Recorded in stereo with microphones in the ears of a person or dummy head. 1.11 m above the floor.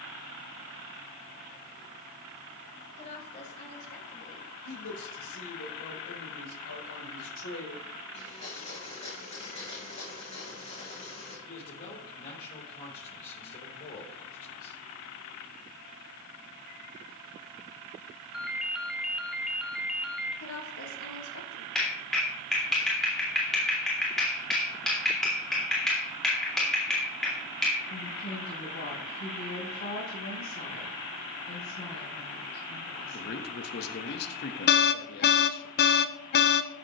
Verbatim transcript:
Get off this unexpectedly. He looks to see that no enemies are on his trail. He has developed national consciousness instead of moral consciousness. Get off this unexpectedly. When he came to the rock, he veered far to one side and smiled at it. The route which was the least frequented by the atmosphere.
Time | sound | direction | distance
3.0 | a woman speaking | 30° left (ahead or behind) | 5.5 m
4.7 | a man speaking | 75° left (ahead or behind) | 3.5 m
8.1 | a blender | 35° left (ahead or behind) | 5.5 m
11.4 | a man speaking | 45° left (ahead or behind) | 4 m
18.3 | a ringtone | centre (ahead or behind) | 0.7 m
20.4 | a woman speaking | 75° left (ahead or behind) | 3.5 m
21.8 | a clap | 10° left (ahead or behind) | 3 m
27.9 | a woman speaking | 40° left (ahead or behind) | 7 m
33.1 | a man speaking | 55° left (ahead or behind) | 1.4 m
34.7 | an alarm | 50° left (ahead or behind) | 0.7 m